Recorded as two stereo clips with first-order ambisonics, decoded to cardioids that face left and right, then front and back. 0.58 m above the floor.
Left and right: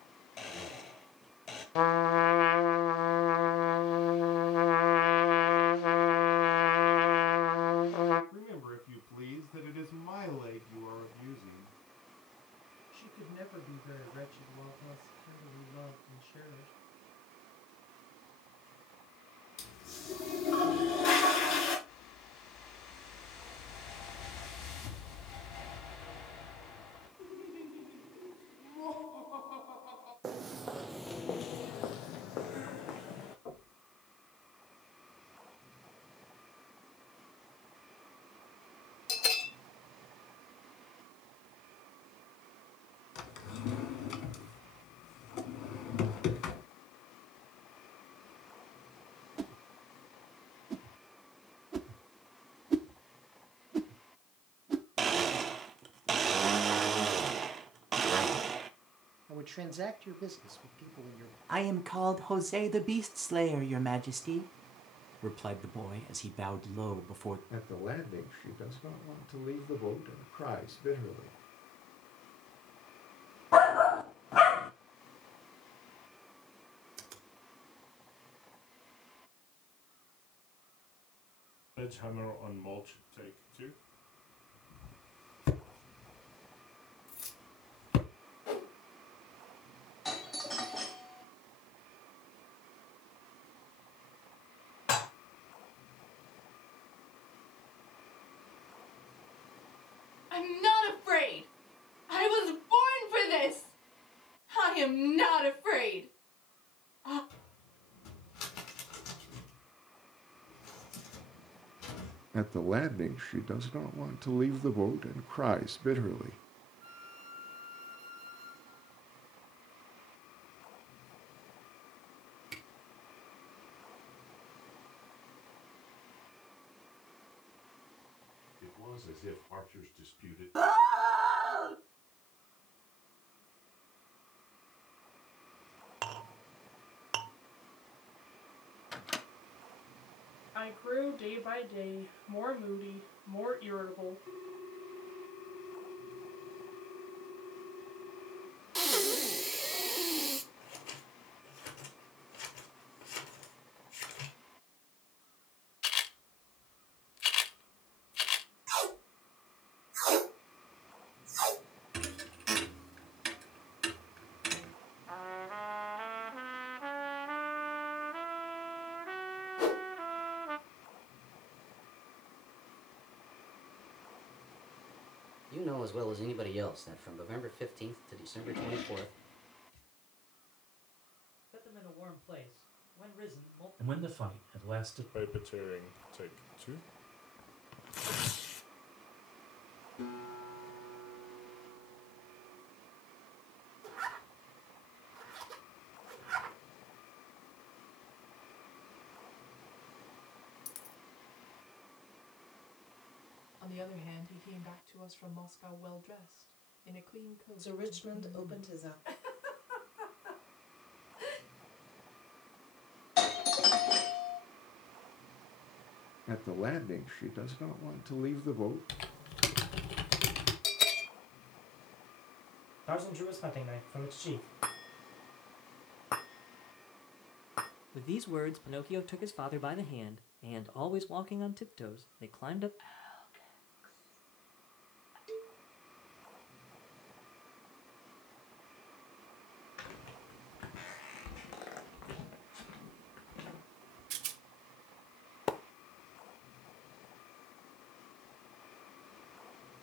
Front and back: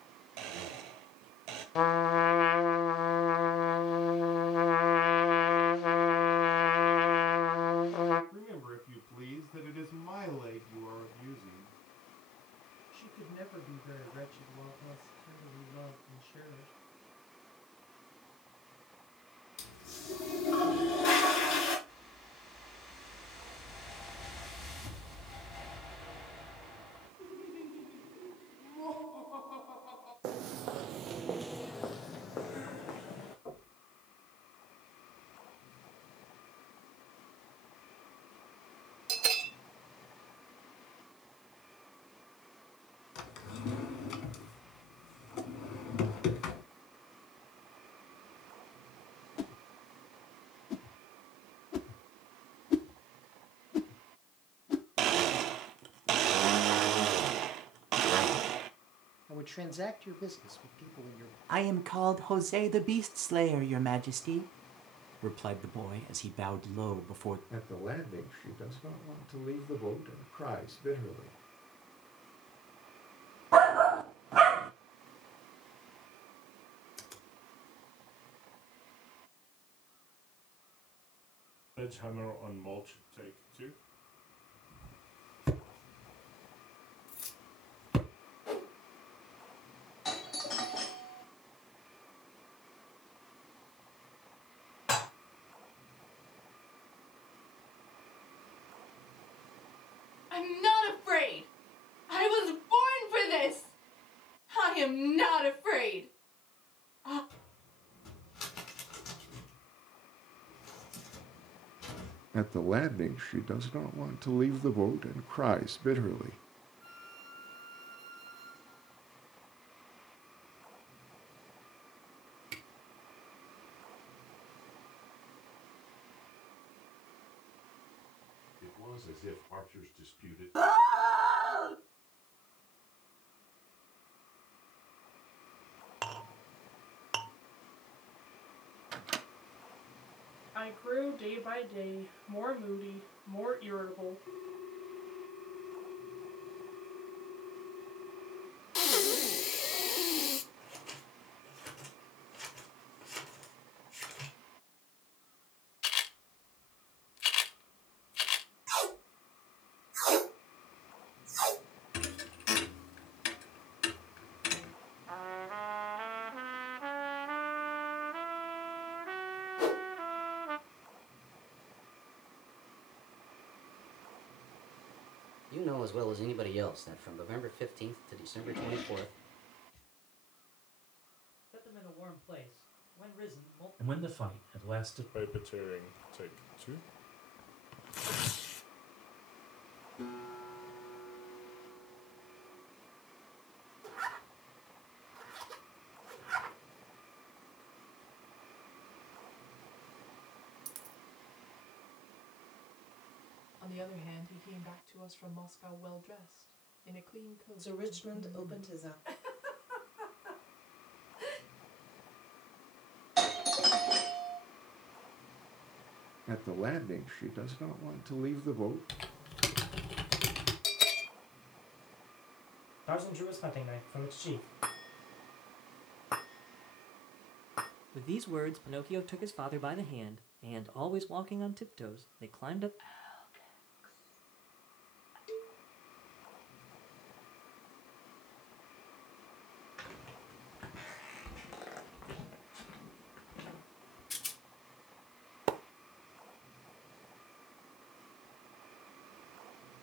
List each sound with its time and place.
0.4 s a blender: 155° left, 1.6 m
1.8 s a trumpet: 50° left, 0.8 m
8.3 s a man speaking: 80° left, 4 m
12.9 s a woman speaking: 35° left, 4 m
19.6 s a toilet flushing: 45° left, 3 m
21.9 s a whoosh: 65° left, 4 m
27.2 s laughter: 70° left, 4 m
30.2 s footsteps: 150° right, 1.2 m; by 33.4 s 50° left, 2 m
33.5 s knocking: 50° left, 5 m
39.1 s a bell: 140° left, 1.2 m
43.1 s a drawer: 45° left, 1.2 m
49.4 s a whoosh: 35° right, 0.6 m
55.0 s a blender: 145° right, 0.6 m
59.3 s a man speaking: 85° right, 1.4 m
61.5 s a man speaking: 155° right, 0.9 m
67.5 s a man speaking: 75° left, 1.8 m
73.5 s a shout: 135° left, 0.8 m
77.0 s a finger snap: 75° right, 1.5 m
81.8 s hammering: 95° left, 2.5 m
87.1 s keys jangling: 35° left, 2.0 m
88.5 s a whoosh: 70° left, 1.9 m
90.0 s a doorbell: 15° left, 1.6 m
94.9 s dishes clattering: 65° left, 3 m
100.3 s a shout: 60° left, 4.5 m
107.3 s a cupboard door: 55° left, 5 m
112.3 s a man speaking: 140° right, 0.6 m
116.8 s a flute: 115° right, 1.3 m
122.5 s a camera shutter: 160° right, 2 m
128.6 s a man speaking: 50° left, 3.5 m
130.6 s a scream: 135° right, 0.9 m
136.0 s a clink: 120° right, 0.6 m
138.9 s a microwave: 165° left, 0.5 m
140.6 s a woman speaking: 75° left, 4 m
144.3 s a ringtone: 55° left, 4 m
148.8 s breathing: 10° right, 0.8 m
150.6 s scissors: 85° left, 2.5 m
155.8 s a camera shutter: 40° left, 0.6 m
158.7 s tape being pulled: 125° right, 1.2 m
161.9 s a thud: 20° right, 1.4 m
165.1 s a trumpet: 150° right, 0.6 m
169.6 s a whoosh: 50° left, 3.5 m
175.5 s a man speaking: 175° right, 1.8 m
178.3 s a drawer: 60° left, 4 m
181.5 s a man speaking: 50° left, 2.5 m
183.8 s a man speaking: 125° right, 2 m
185.1 s tearing paper: 40° left, 0.8 m
190.0 s a guitar: 70° left, 7 m
193.8 s a zipper: 130° right, 2.5 m
200.7 s a dropped coin: 135° left, 1.0 m
203.6 s a woman speaking: 55° left, 4.5 m
207.6 s a woman speaking: 80° left, 3 m
209.1 s a giggle: 80° left, 3.5 m
213.2 s a doorbell: 100° left, 1.6 m
216.3 s a man speaking: 125° left, 1.2 m
218.9 s typing on a keyboard: 70° left, 1.2 m
220.6 s a bell: 45° left, 0.7 m
222.9 s a man speaking: 25° left, 2.5 m
224.6 s a chime: 65° left, 5.5 m
227.9 s a man speaking: 125° left, 1.0 m
232.8 s whispering: 40° left, 4 m
235.3 s a cowbell: 10° right, 1.2 m
239.8 s footsteps: 95° left, 2.5 m; by 244.0 s 45° left, 3 m
244.1 s a rattle: 75° right, 0.7 m
245.5 s a splash: 155° left, 0.6 m